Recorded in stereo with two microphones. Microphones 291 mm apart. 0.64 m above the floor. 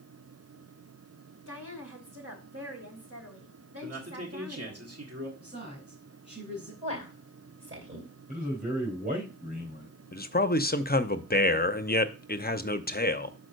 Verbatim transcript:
Diana had stood up very unsteadily. Then but not to take any chances, he drew up. Besides, she resisted. Well, said he. It is a very white greenland. It is probably some kind of a bear, and yet it has no tail.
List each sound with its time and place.
1.5 s a woman speaking: 60° right (ahead or behind), 3.5 m
3.8 s a man speaking: 55° right (ahead or behind), 1.7 m
5.4 s a woman speaking: 35° right (ahead or behind), 3.5 m
6.8 s a woman speaking: 40° right (ahead or behind), 3.5 m
8.3 s a man speaking: 30° right (ahead or behind), 4 m
10.1 s a man speaking: 35° left (ahead or behind), 0.6 m